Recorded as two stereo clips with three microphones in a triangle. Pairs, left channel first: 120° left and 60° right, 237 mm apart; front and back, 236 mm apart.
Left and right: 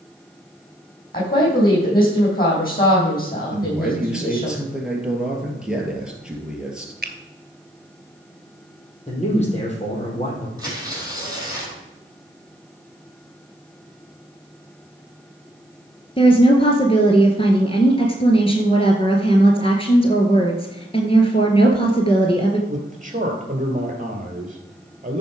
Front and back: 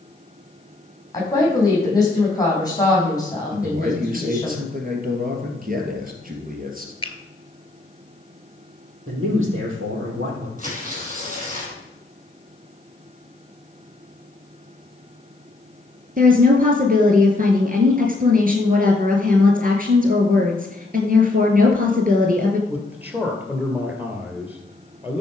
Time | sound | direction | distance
1.1 | a woman speaking | 75° left | 5.5 m
3.5 | a man speaking | 145° right | 2.5 m
7.0 | a finger snap | 55° right | 1.3 m
9.1 | a man speaking | 175° left | 4 m
10.6 | tearing paper | 130° right | 3.5 m
16.2 | a woman speaking | 170° left | 1.6 m
22.7 | a man speaking | 100° right | 2.5 m